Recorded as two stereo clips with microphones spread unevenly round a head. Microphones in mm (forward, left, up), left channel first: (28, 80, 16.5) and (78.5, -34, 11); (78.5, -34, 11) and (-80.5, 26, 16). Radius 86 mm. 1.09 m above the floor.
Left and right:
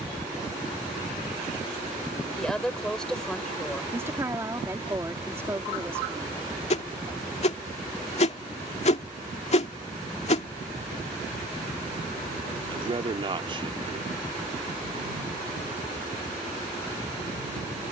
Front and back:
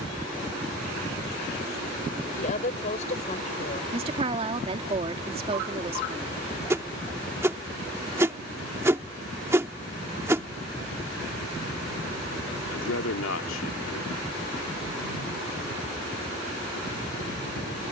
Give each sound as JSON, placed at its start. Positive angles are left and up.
{"t": 2.4, "sound": "a woman speaking", "azimuth_deg": 30}
{"t": 3.9, "sound": "a woman speaking", "azimuth_deg": -140}
{"t": 6.7, "sound": "a whoosh", "azimuth_deg": 85}
{"t": 12.7, "sound": "a man speaking", "azimuth_deg": -15}